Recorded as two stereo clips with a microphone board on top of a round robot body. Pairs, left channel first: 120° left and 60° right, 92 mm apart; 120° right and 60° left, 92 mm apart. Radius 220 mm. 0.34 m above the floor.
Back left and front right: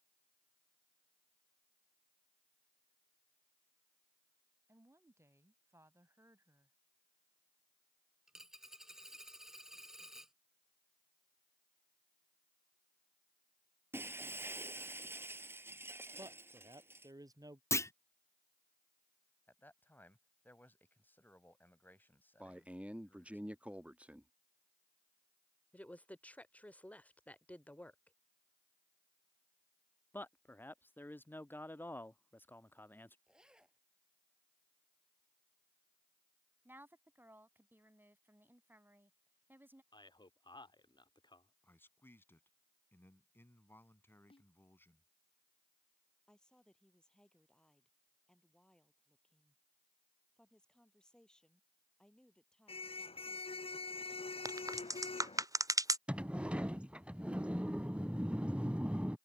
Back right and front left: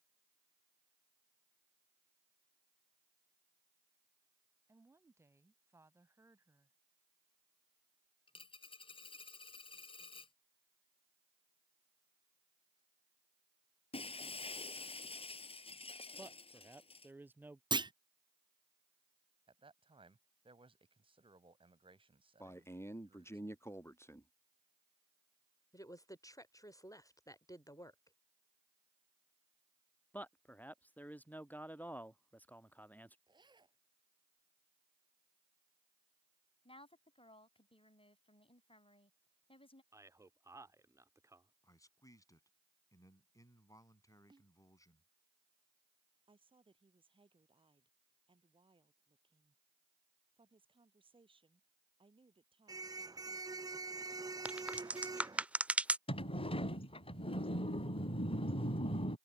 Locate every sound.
4.7 s a woman speaking: straight ahead
8.3 s a dropped coin: 145° right
13.9 s breaking glass: 125° right
16.2 s a man speaking: 10° right
17.7 s a clunk: 65° left
19.5 s a man speaking: 50° left
22.4 s a man speaking: 120° right
25.7 s a woman speaking: 165° right
30.1 s a man speaking: 175° left
33.3 s a zipper: 20° left
36.6 s a woman speaking: 130° right
39.9 s a man speaking: 105° left
41.6 s a man speaking: 175° right
44.3 s a snare drum: 100° left
46.3 s a woman speaking: 35° left
52.7 s a car horn: 110° left
54.5 s a crack: 15° right
56.1 s a sliding door: 140° right